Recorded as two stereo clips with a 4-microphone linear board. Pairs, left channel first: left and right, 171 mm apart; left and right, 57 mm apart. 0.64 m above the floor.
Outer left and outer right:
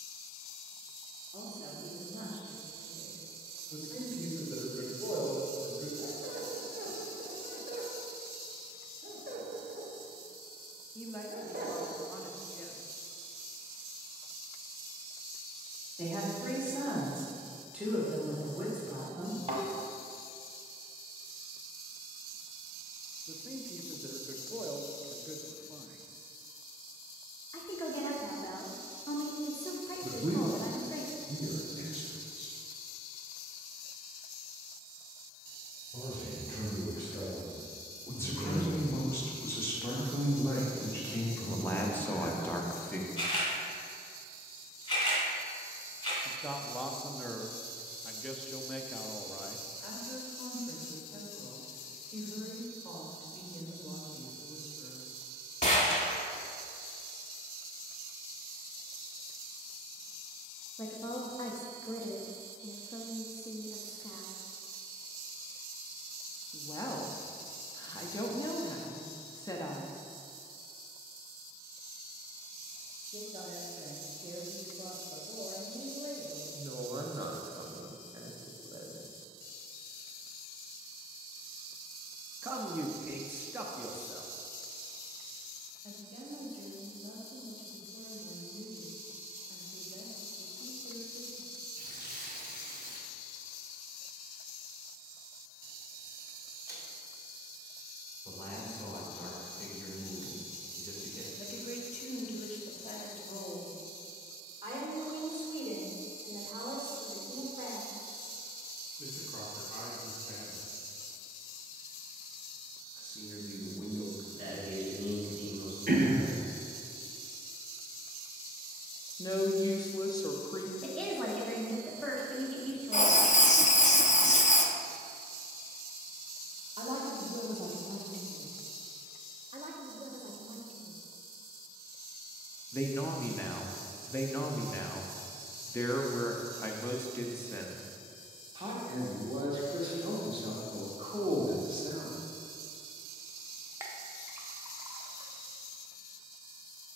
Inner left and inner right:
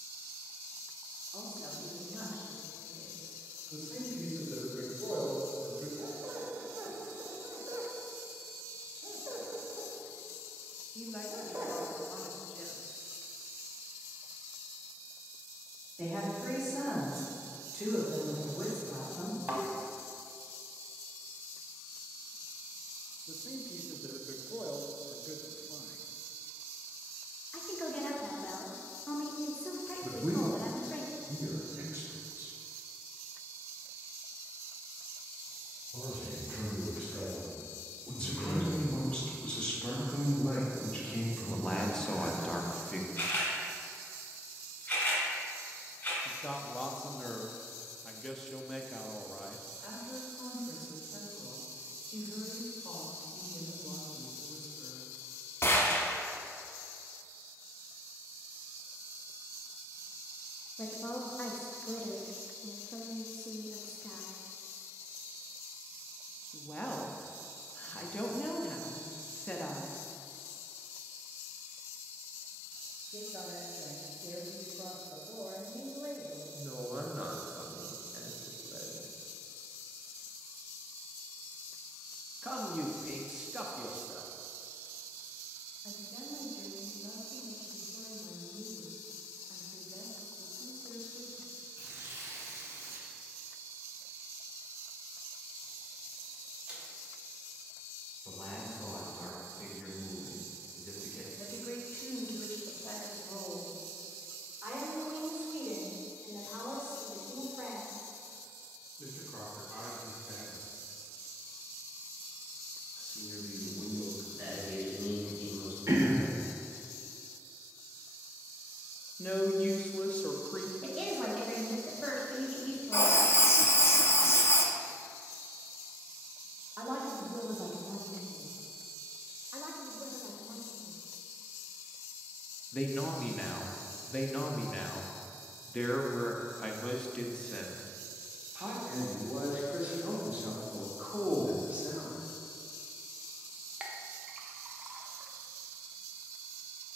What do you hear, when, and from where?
1.3 s a woman speaking: 40° right (ahead or behind), 1.4 m
3.7 s a man speaking: 10° left (ahead or behind), 1.8 m
6.0 s a squeak: 65° right (ahead or behind), 0.9 m
10.9 s a woman speaking: 10° left (ahead or behind), 0.7 m
16.0 s a woman speaking: 10° right (ahead or behind), 2 m
19.5 s a thud: 35° right (ahead or behind), 1.1 m
23.3 s a man speaking: 10° right (ahead or behind), 0.6 m
27.5 s a woman speaking: 20° left (ahead or behind), 1.0 m
30.0 s a man speaking: 40° right (ahead or behind), 0.8 m
35.9 s a man speaking: 20° left (ahead or behind), 1.9 m
38.0 s a man speaking: 15° left (ahead or behind), 1.6 m
41.5 s a man speaking: 10° left (ahead or behind), 0.7 m
43.2 s a camera shutter: 25° left (ahead or behind), 1.7 m
46.2 s a man speaking: 5° left (ahead or behind), 0.5 m
49.8 s a woman speaking: centre (ahead or behind), 1.7 m
55.6 s a gunshot: 45° left (ahead or behind), 0.7 m
60.8 s a woman speaking: 20° left (ahead or behind), 0.6 m
66.5 s a woman speaking: 20° left (ahead or behind), 0.5 m
73.1 s a woman speaking: 40° right (ahead or behind), 0.8 m
76.5 s a woman speaking: 25° right (ahead or behind), 0.6 m
82.4 s a man speaking: 10° right (ahead or behind), 0.5 m
85.8 s a woman speaking: 40° right (ahead or behind), 1.1 m
91.8 s tearing paper: 50° right (ahead or behind), 1.2 m
96.7 s a man speaking: 20° right (ahead or behind), 1.8 m
98.2 s a man speaking: 10° left (ahead or behind), 2.0 m
101.4 s a woman speaking: 45° left (ahead or behind), 0.9 m
104.6 s a woman speaking: 25° right (ahead or behind), 1.8 m
109.0 s a man speaking: 10° left (ahead or behind), 1.9 m
113.0 s a man speaking: 5° right (ahead or behind), 0.8 m
114.3 s a man speaking: 45° right (ahead or behind), 2.0 m
115.9 s throat clearing: 60° right (ahead or behind), 0.7 m
119.2 s a woman speaking: 20° left (ahead or behind), 0.6 m
120.8 s a woman speaking: 5° left (ahead or behind), 1.2 m
122.9 s writing: 45° left (ahead or behind), 0.5 m
126.8 s a woman speaking: 35° right (ahead or behind), 1.1 m
129.5 s a woman speaking: 40° right (ahead or behind), 0.7 m
132.7 s a man speaking: 15° left (ahead or behind), 0.6 m
138.6 s a man speaking: 30° right (ahead or behind), 1.2 m
143.8 s a clink: 15° right (ahead or behind), 0.6 m